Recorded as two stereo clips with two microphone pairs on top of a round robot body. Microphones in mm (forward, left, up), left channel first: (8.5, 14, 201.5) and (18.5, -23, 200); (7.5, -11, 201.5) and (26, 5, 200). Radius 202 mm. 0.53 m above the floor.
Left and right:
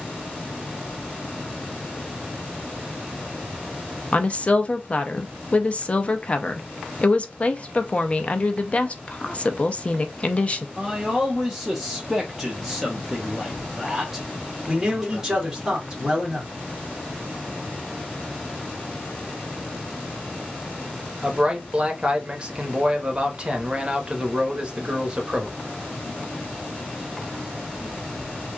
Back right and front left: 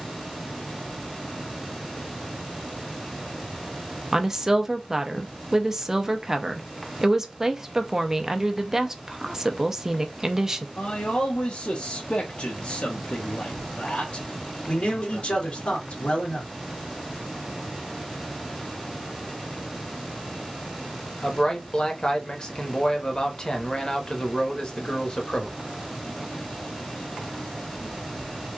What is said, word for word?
On a silver platter, with a silver cover, it was placed before me under the best possible scenic conditions. I always suspected something like that. We knew each other's thoughts well enough. A bright, black-eyed Mexican boy of about ten ran out to the road as the girls approached.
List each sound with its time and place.
4.1 s a woman speaking: 80° left, 0.8 m
10.8 s a man speaking: 160° right, 1.1 m
14.7 s a man speaking: 150° right, 1.9 m
21.2 s a man speaking: 110° right, 1.2 m